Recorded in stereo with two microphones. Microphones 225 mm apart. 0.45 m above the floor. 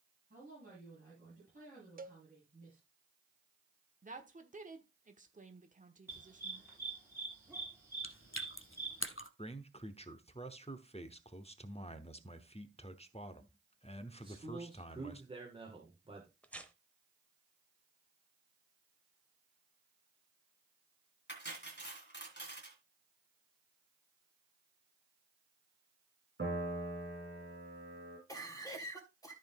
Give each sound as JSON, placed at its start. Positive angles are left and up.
{"t": 0.3, "sound": "a woman speaking", "side_deg": -40, "distance_m": 7.5}
{"t": 2.0, "sound": "a cowbell", "side_deg": -40, "distance_m": 0.5}
{"t": 4.0, "sound": "a woman speaking", "side_deg": -35, "distance_m": 1.3}
{"t": 6.1, "sound": "a dog barking", "side_deg": -10, "distance_m": 5.0}
{"t": 8.0, "sound": "chewing", "side_deg": 65, "distance_m": 0.8}
{"t": 9.4, "sound": "a man speaking", "side_deg": 25, "distance_m": 0.9}
{"t": 14.2, "sound": "a man speaking", "side_deg": -25, "distance_m": 1.7}
{"t": 16.4, "sound": "tearing paper", "side_deg": 5, "distance_m": 0.8}
{"t": 21.3, "sound": "cutlery clinking", "side_deg": 50, "distance_m": 2.5}
{"t": 26.4, "sound": "a piano", "side_deg": -50, "distance_m": 4.5}
{"t": 28.3, "sound": "a cough", "side_deg": 15, "distance_m": 2.5}